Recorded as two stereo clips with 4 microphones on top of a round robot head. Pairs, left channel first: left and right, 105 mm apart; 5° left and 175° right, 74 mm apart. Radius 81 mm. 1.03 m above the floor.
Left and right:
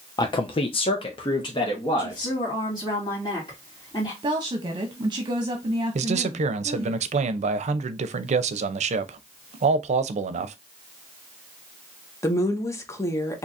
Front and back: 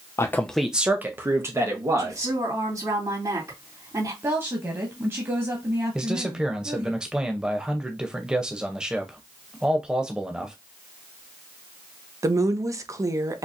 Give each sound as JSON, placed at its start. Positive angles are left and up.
{"t": 0.2, "sound": "a man speaking", "azimuth_deg": 50, "distance_m": 0.5}
{"t": 2.0, "sound": "a woman speaking", "azimuth_deg": 145, "distance_m": 2.5}
{"t": 4.2, "sound": "a woman speaking", "azimuth_deg": -125, "distance_m": 0.9}
{"t": 6.0, "sound": "a man speaking", "azimuth_deg": -95, "distance_m": 0.5}
{"t": 12.2, "sound": "a woman speaking", "azimuth_deg": 145, "distance_m": 0.8}